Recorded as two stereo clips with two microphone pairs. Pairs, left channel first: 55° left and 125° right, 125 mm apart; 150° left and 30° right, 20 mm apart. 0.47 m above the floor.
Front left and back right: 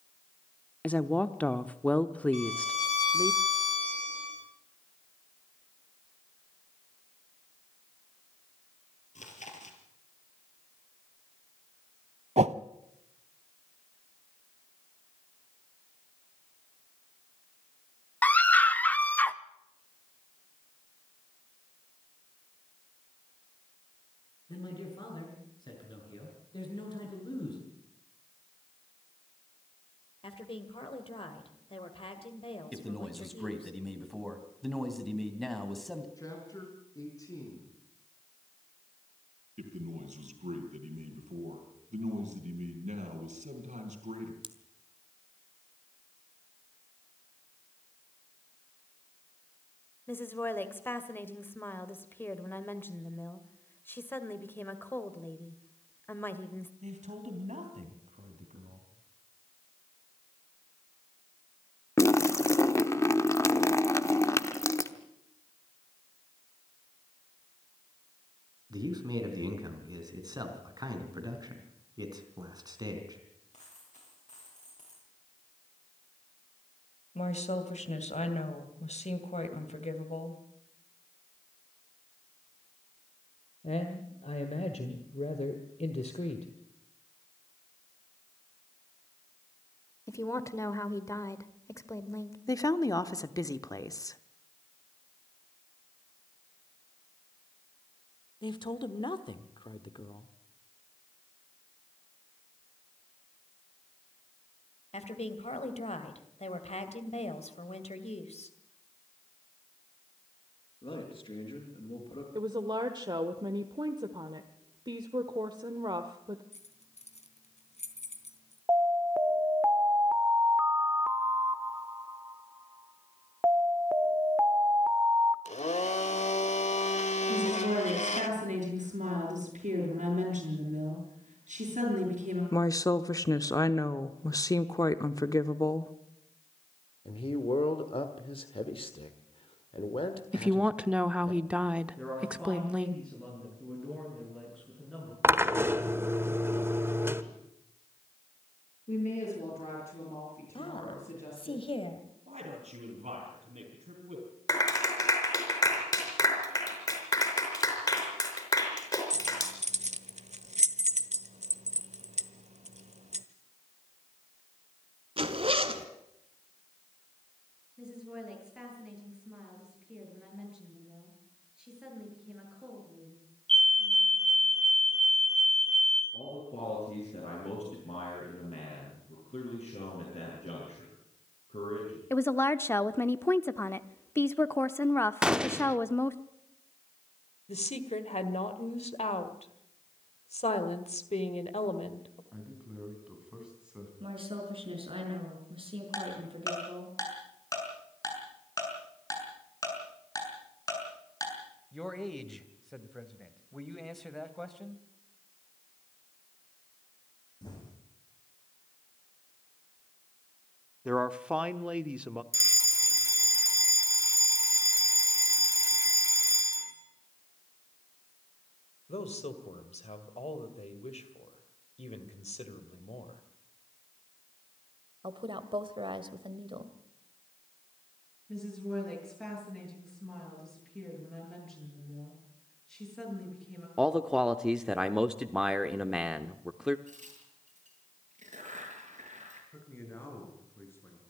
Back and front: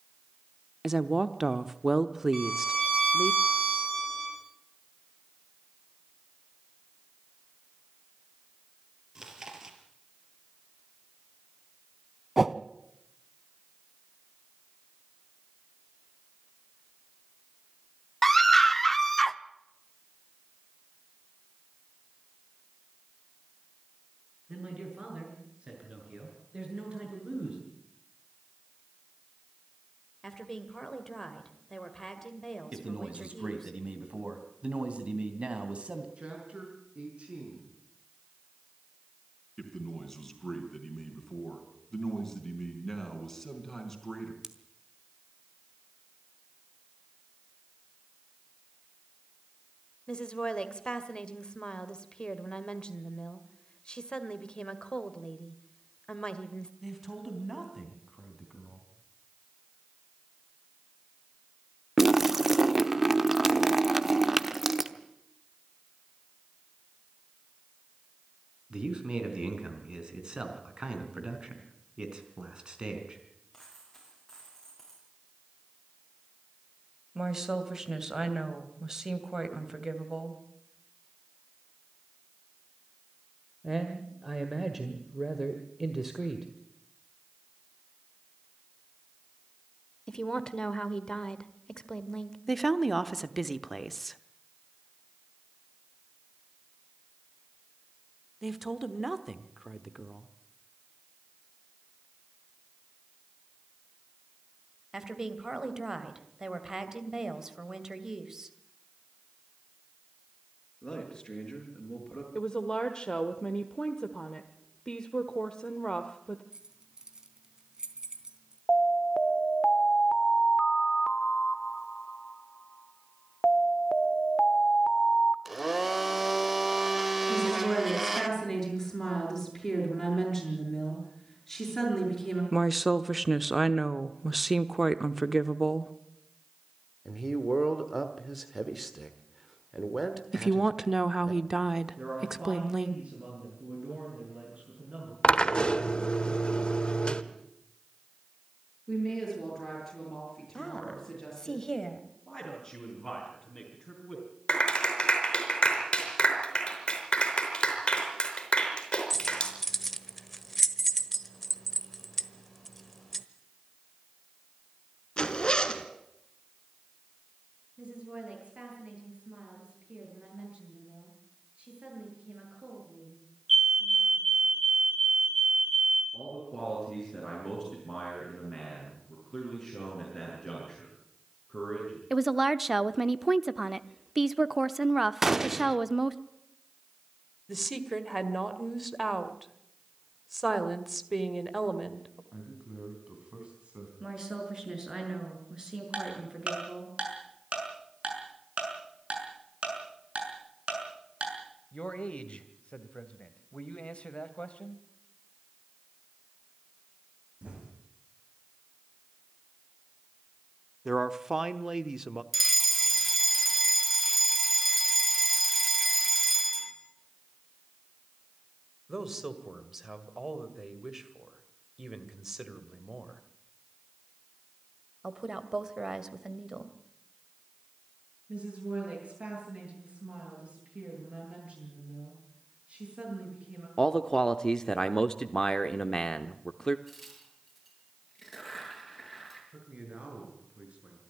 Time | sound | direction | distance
0.8 | a woman speaking | 5° right | 0.8 m
2.3 | a violin | 90° right | 10 m
9.2 | chewing | 40° left | 3.5 m
12.4 | a whoosh | 105° right | 0.7 m
18.2 | a scream | 110° left | 0.7 m
24.5 | a man speaking | straight ahead | 9 m
30.2 | a woman speaking | 85° left | 2 m
32.7 | a man speaking | 35° right | 2.5 m
36.2 | a man speaking | 10° right | 5.5 m
39.6 | a man speaking | 135° right | 4.5 m
44.4 | a pop | 85° right | 1.8 m
50.1 | a woman speaking | 125° left | 1.9 m
56.8 | a man speaking | 110° right | 3.5 m
62.0 | a splash | 35° left | 1.0 m
68.7 | a man speaking | 70° right | 4 m
73.5 | a dropped coin | 75° left | 9.5 m
77.2 | a woman speaking | 40° left | 2.5 m
83.6 | a man speaking | 50° left | 1.7 m
90.1 | a woman speaking | 115° left | 1.4 m
92.5 | a woman speaking | 80° left | 0.9 m
98.4 | a man speaking | 50° left | 1.2 m
104.9 | a woman speaking | 35° left | 2 m
110.8 | a man speaking | 100° left | 6 m
112.3 | a woman speaking | 165° right | 1.1 m
116.5 | keys jangling | 25° left | 3 m
118.7 | an alarm | 175° left | 0.7 m
125.5 | a blender | 55° left | 1.2 m
127.3 | a woman speaking | 125° right | 7 m
132.5 | a woman speaking | 60° left | 0.8 m
137.1 | a man speaking | 65° left | 1.4 m
140.3 | a woman speaking | 60° right | 0.8 m
142.0 | a man speaking | 30° right | 7 m
145.2 | a drill | 170° left | 1.0 m
148.9 | a woman speaking | 75° left | 7.5 m
150.6 | a woman speaking | 95° left | 2 m
152.3 | a man speaking | 130° right | 4.5 m
154.5 | a clap | 115° left | 5 m
159.1 | keys jangling | 130° right | 1.1 m
165.2 | a zipper | 165° right | 1.3 m
167.8 | a woman speaking | 40° right | 8 m
173.5 | a fire alarm | 55° left | 9.5 m
176.1 | a man speaking | 80° left | 6.5 m
182.1 | a woman speaking | 45° left | 0.7 m
185.2 | a gunshot | 60° right | 0.8 m
187.5 | a woman speaking | 60° left | 1.8 m
192.3 | a man speaking | 45° right | 3.5 m
194.0 | a woman speaking | 80° right | 6 m
195.9 | ticking | 10° right | 6.5 m
201.7 | a man speaking | 140° left | 2.0 m
207.4 | an explosion | straight ahead | 4 m
210.8 | a man speaking | 55° right | 0.9 m
212.3 | a fire alarm | 125° right | 1.7 m
218.9 | a man speaking | 45° left | 2 m
225.0 | a woman speaking | 80° right | 1.7 m
228.3 | a woman speaking | 30° right | 9.5 m
233.8 | a man speaking | 155° left | 0.8 m
236.9 | a crack | 115° right | 7.5 m
239.5 | a man speaking | 20° right | 6.5 m